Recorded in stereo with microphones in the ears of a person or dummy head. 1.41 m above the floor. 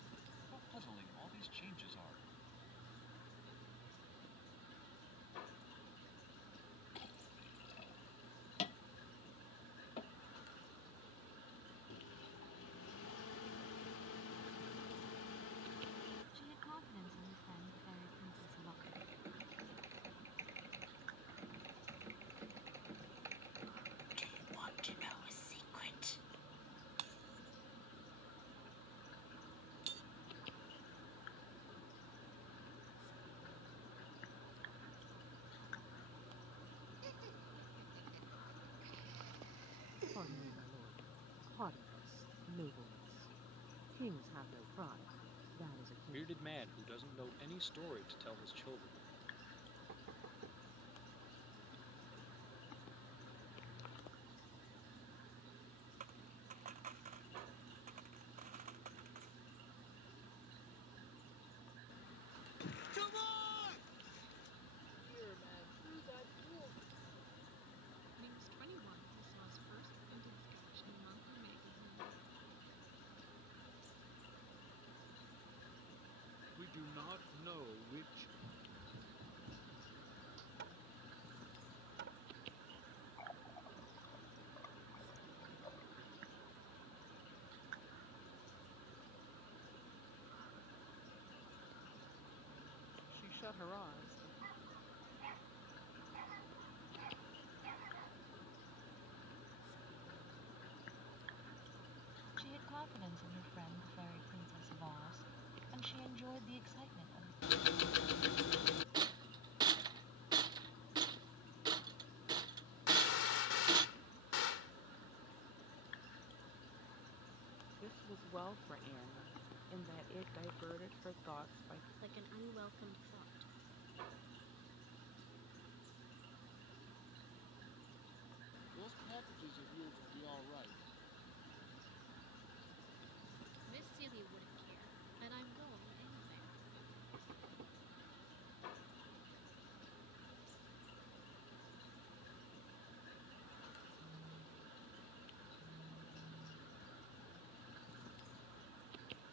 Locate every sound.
0.5 s a man speaking: 10° left (ahead or behind)
7.0 s a clink: 40° left (ahead or behind)
11.9 s a microwave: 80° left
16.3 s a woman speaking: centre (ahead or behind)
18.8 s typing on a keyboard: 20° right (ahead or behind)
24.1 s whispering: 10° left (ahead or behind)
27.0 s breaking glass: 35° right (ahead or behind)
37.0 s laughter: 75° right (ahead or behind)
40.1 s a woman speaking: 10° right (ahead or behind)
46.1 s a man speaking: 5° left (ahead or behind)
49.9 s knocking: 70° right (ahead or behind)
56.0 s a dropped coin: 45° right (ahead or behind)
62.6 s a shout: 50° left (ahead or behind)
65.0 s a woman speaking: 20° left (ahead or behind)
68.2 s a woman speaking: 65° right (ahead or behind)
76.6 s a man speaking: 15° right (ahead or behind)
78.4 s running footsteps: 50° right (ahead or behind); by 80.5 s 65° right (ahead or behind)
80.6 s hammering: 60° right (ahead or behind)
83.2 s a running tap: 15° left (ahead or behind)
93.1 s a woman speaking: 10° left (ahead or behind)
94.4 s a dog barking: 45° right (ahead or behind)
102.4 s a woman speaking: 5° right (ahead or behind)
107.4 s ticking: 70° left (ahead or behind)
108.9 s a rattle: 20° right (ahead or behind)
112.9 s a gunshot: 70° left (ahead or behind)
117.8 s a woman speaking: 5° left (ahead or behind)
122.0 s a woman speaking: 60° right (ahead or behind)
128.8 s a man speaking: 30° left (ahead or behind)
133.7 s a woman speaking: 55° right (ahead or behind)
137.1 s knocking: 65° right (ahead or behind)
144.0 s a phone buzzing: 25° right (ahead or behind)